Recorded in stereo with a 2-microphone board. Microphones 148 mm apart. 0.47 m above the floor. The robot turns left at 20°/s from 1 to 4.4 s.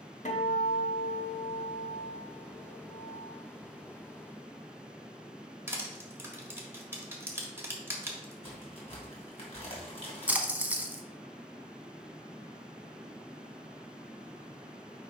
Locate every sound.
0.2 s a guitar: 120° left, 1.0 m; by 3.3 s 75° left, 1.0 m
5.7 s crushing: 15° right (ahead or behind), 1.5 m
8.4 s a crack: 40° left (ahead or behind), 2.5 m
10.3 s a splash: 10° right (ahead or behind), 0.9 m